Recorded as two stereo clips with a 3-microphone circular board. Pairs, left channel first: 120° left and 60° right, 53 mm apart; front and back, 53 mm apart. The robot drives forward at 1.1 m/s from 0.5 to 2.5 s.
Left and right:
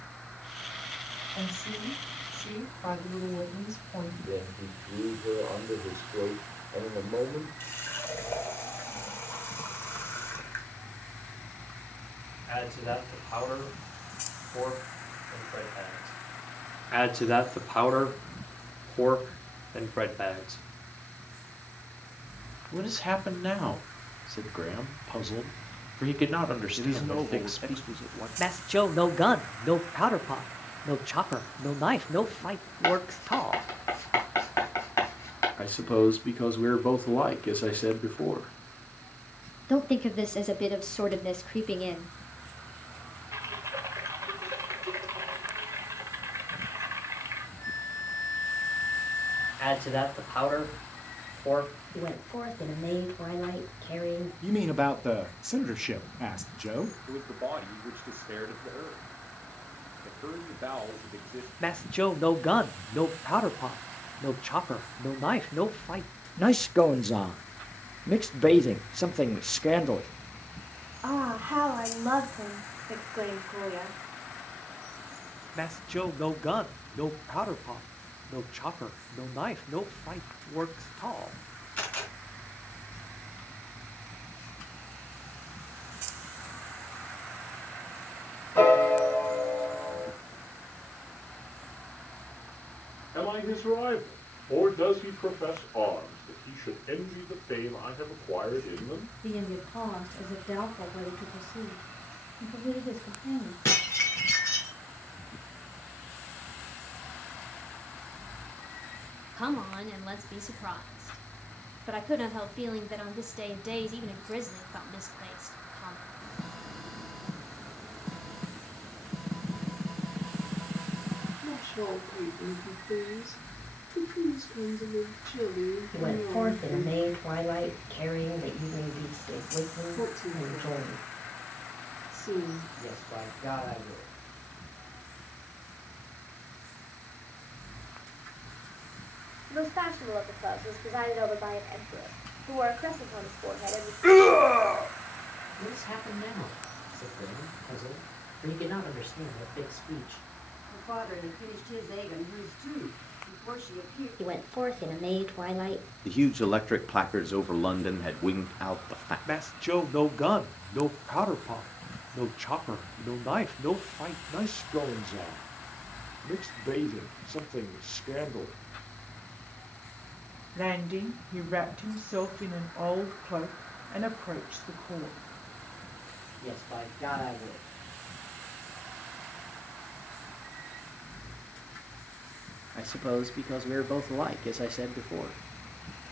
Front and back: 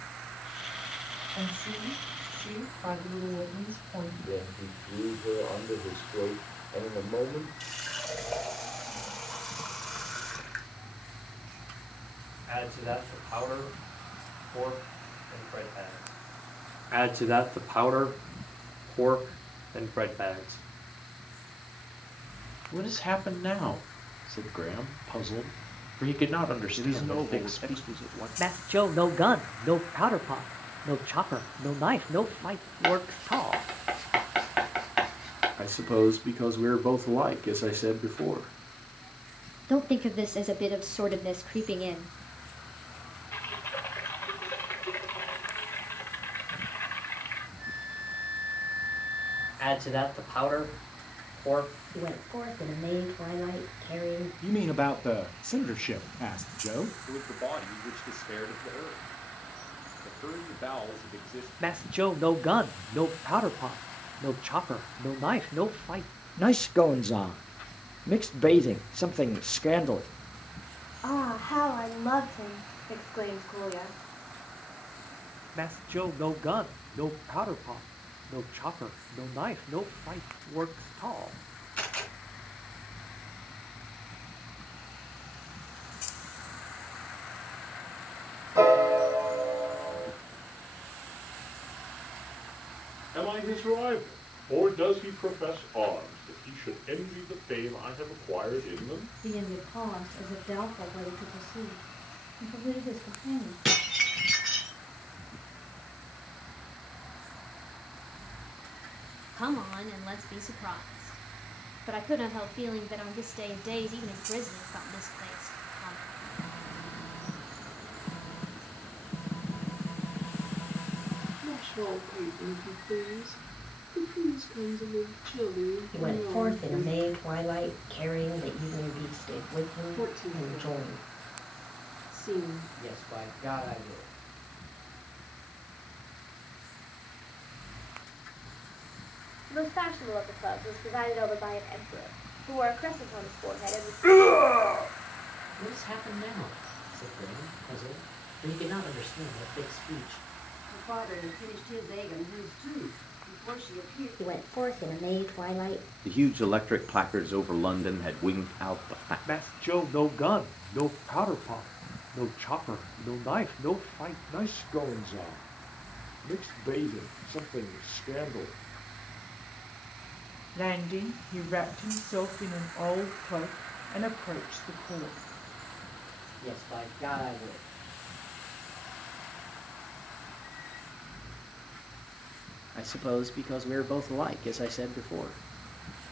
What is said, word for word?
I see. See, five little openings point. Then he drew her under his cloak, and in a moment Add to that the powder, pork, and bread bags. Add to that the powder, pork, and bread bags. What has happened now? Said Graham, puzzled, for he could not understand what Fig's exquisite what. Master Joe, no gun, no powder pot, no chopper, no knife, no fight works tall. I suppose because we're both alike, as I said before. Don't think of this as a bit of sordidness creeping in. Add to that the powder, pork. He went forth in a May twilight, carrying... You mean about the senatorship? Asked Joe. It was the body which despaired of the earth. The furry bowels of existence. Master Joe, no gun, no powder pot, no chopper, no knife, no fight. Nice goings on. Mixed bathing, something scandalous. Ah, how I love him, exclaimed Julia. Master Joe, no gun, no powder pot, no chopper, no knife, no fight works tall. Am I his rival, or does he profess arms that he should envy the fame I have acquired in them? The Indian paused as if doubtful whether to proceed, and permitted his companion. Come on, and let's be surprised. But I could not help feeling that on this day of days, even a grizzly felt misplaced confidence. Small paper, if you please. The piece comes a little chilly. He went forth in a May twilight, carrying the evening beefsteak with him, and joined. Soon. Yes, by God I will. The most fashionable of the clubs was presided over by an emperor, who wore a crescent on his forehead and was... What has happened now? Said Graham, puzzled, for he could not understand what Fig's speech. Her father had finished his egg and hers too, before she appeared. He went forth in a May twilight. The huge electric placards over London had winked out the fact. Master Joe, no gun, no powder pot, no chopper, no knife, no fight. Nice goings on. Mixed bathing, something scandalous. Landing, he wrapped himself in an old cloak and approached the court. Yes, by God I will. I suppose because we are both alike, as I said before.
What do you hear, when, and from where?
1.4 s a woman speaking: 115° left, 3.5 m; by 4.1 s 130° left, 4.5 m
4.2 s a man speaking: 35° right, 2 m
7.6 s a running tap: 85° left, 1.5 m
12.5 s a man speaking: 135° left, 4 m
16.9 s a man speaking: 165° right, 1.0 m
22.7 s a man speaking: 20° left, 1.2 m
26.8 s a man speaking: 125° right, 0.7 m
28.4 s a man speaking: 155° right, 0.7 m
32.8 s writing: 100° left, 2.5 m
35.6 s a man speaking: 165° left, 1.0 m
39.7 s a woman speaking: 155° left, 0.8 m
43.3 s typing on a keyboard: 40° right, 0.9 m
47.6 s a flute: 110° left, 6.5 m
49.6 s a man speaking: 65° left, 2.5 m
51.9 s a woman speaking: 145° left, 2.5 m
54.4 s a man speaking: 10° left, 1.1 m
57.1 s a man speaking: 60° right, 1.1 m
61.6 s a man speaking: 150° left, 0.7 m
66.4 s a man speaking: 55° left, 0.6 m
71.0 s a woman speaking: 5° right, 1.7 m
75.5 s a man speaking: 160° right, 0.8 m
81.8 s a camera shutter: 65° left, 4 m
88.5 s a piano: 165° left, 2.5 m
93.1 s a man speaking: 110° left, 4.5 m
99.2 s a woman speaking: 70° left, 3.5 m
103.7 s dishes clattering: 90° left, 5 m
109.4 s a woman speaking: 125° right, 1.3 m
116.2 s a phone buzzing: 35° left, 0.8 m
121.4 s a woman speaking: 105° left, 6.5 m
125.9 s a woman speaking: 75° left, 3.5 m
130.0 s a woman speaking: 110° left, 6.5 m
132.8 s a man speaking: 125° left, 2.5 m
139.5 s a woman speaking: 50° right, 1.7 m
144.0 s a scream: 35° left, 1.4 m
145.6 s a man speaking: 70° left, 4.5 m
150.7 s a woman speaking: 105° left, 7 m
154.2 s a woman speaking: 15° left, 1.5 m
156.1 s a man speaking: 170° right, 0.7 m
159.3 s a man speaking: 30° left, 0.7 m
164.3 s a man speaking: 50° left, 1.1 m
170.6 s a woman speaking: 25° right, 1.3 m
176.4 s a man speaking: 65° left, 4.5 m
182.8 s a man speaking: 90° right, 0.7 m